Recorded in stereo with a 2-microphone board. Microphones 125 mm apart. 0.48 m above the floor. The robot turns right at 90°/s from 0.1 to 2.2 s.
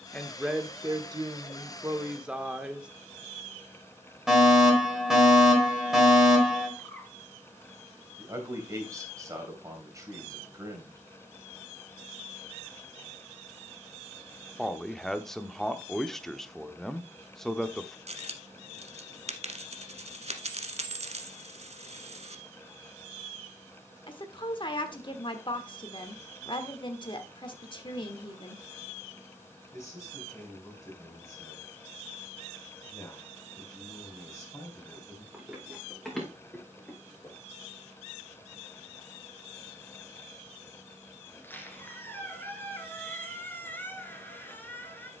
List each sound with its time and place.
0.1 s a woman speaking: 160° left, 1.0 m; by 2.9 s 15° right, 1.0 m
4.3 s a fire alarm: 5° right (ahead or behind), 4 m
6.8 s a bird: 10° left (ahead or behind), 3 m
8.2 s a man speaking: 25° right (ahead or behind), 2.5 m
14.6 s a man speaking: 5° left (ahead or behind), 0.7 m
18.1 s a dropped coin: 60° right (ahead or behind), 1.0 m
24.1 s a woman speaking: 40° left (ahead or behind), 1.2 m
29.7 s a man speaking: 25° left (ahead or behind), 3 m
35.3 s running footsteps: 10° right (ahead or behind), 4.5 m; by 37.4 s 25° left (ahead or behind), 3 m
41.3 s a squeak: 15° left (ahead or behind), 2 m